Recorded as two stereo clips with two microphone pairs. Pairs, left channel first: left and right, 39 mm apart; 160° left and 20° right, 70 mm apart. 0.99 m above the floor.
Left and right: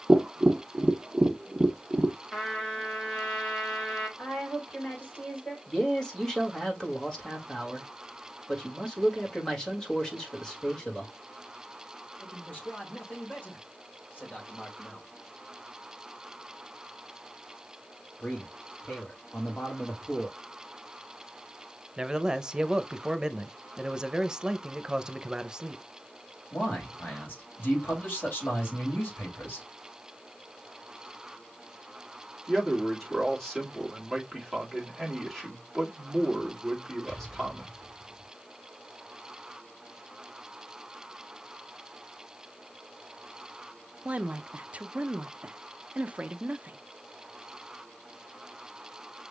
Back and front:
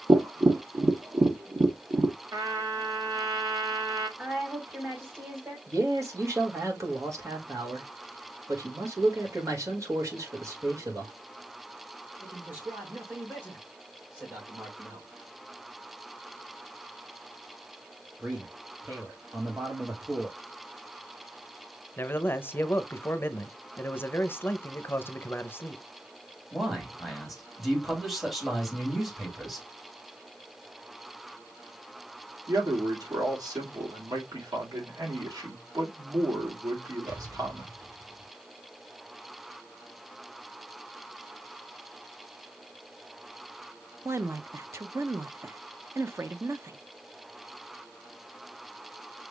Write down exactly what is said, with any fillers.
I hope your majesty is there. Yes, you shall have the lost half hour, but you must look after my son's horses for the space of a... I can prescribe nothing better, said Doctor Martineau. Breathing, pale, on the bottom of the pool. Nevertheless, he awoke before midnight, and it was a very slight thing that caused him to come out of sleep. Why, I asked, do you publish such lies in your newspapers? The other words were all simple and might be found in any issue, but more would be less common. Climb like that, to run like that, and afraid of nothing.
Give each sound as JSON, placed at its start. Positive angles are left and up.
{"t": 0.1, "sound": "tapping", "azimuth_deg": -45, "distance_m": 0.9}
{"t": 2.3, "sound": "a trumpet", "azimuth_deg": 15, "distance_m": 1.5}
{"t": 4.2, "sound": "a woman speaking", "azimuth_deg": 35, "distance_m": 4.0}
{"t": 5.7, "sound": "a man speaking", "azimuth_deg": 15, "distance_m": 2.0}
{"t": 12.2, "sound": "a man speaking", "azimuth_deg": 40, "distance_m": 4.5}
{"t": 18.2, "sound": "a man speaking", "azimuth_deg": 35, "distance_m": 1.7}
{"t": 22.0, "sound": "a man speaking", "azimuth_deg": -150, "distance_m": 0.6}
{"t": 26.5, "sound": "a man speaking", "azimuth_deg": 65, "distance_m": 2.5}
{"t": 32.5, "sound": "a man speaking", "azimuth_deg": 5, "distance_m": 2.0}
{"t": 37.1, "sound": "an explosion", "azimuth_deg": 40, "distance_m": 2.5}
{"t": 44.0, "sound": "a woman speaking", "azimuth_deg": -55, "distance_m": 0.5}